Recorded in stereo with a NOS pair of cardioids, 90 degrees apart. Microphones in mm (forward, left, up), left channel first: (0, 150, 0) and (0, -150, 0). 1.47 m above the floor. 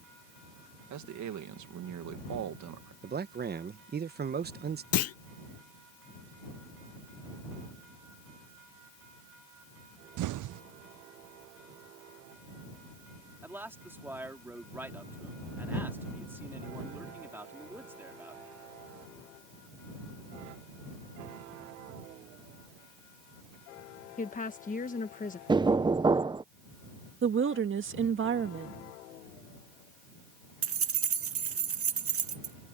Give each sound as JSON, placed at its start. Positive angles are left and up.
{"t": 0.9, "sound": "a man speaking", "azimuth_deg": -65}
{"t": 3.0, "sound": "a man speaking", "azimuth_deg": -30}
{"t": 4.9, "sound": "a clunk", "azimuth_deg": 50}
{"t": 10.2, "sound": "an explosion", "azimuth_deg": -70}
{"t": 13.4, "sound": "a man speaking", "azimuth_deg": -5}
{"t": 24.2, "sound": "a woman speaking", "azimuth_deg": 25}
{"t": 25.5, "sound": "knocking", "azimuth_deg": -15}
{"t": 27.2, "sound": "a woman speaking", "azimuth_deg": -40}
{"t": 30.6, "sound": "keys jangling", "azimuth_deg": -45}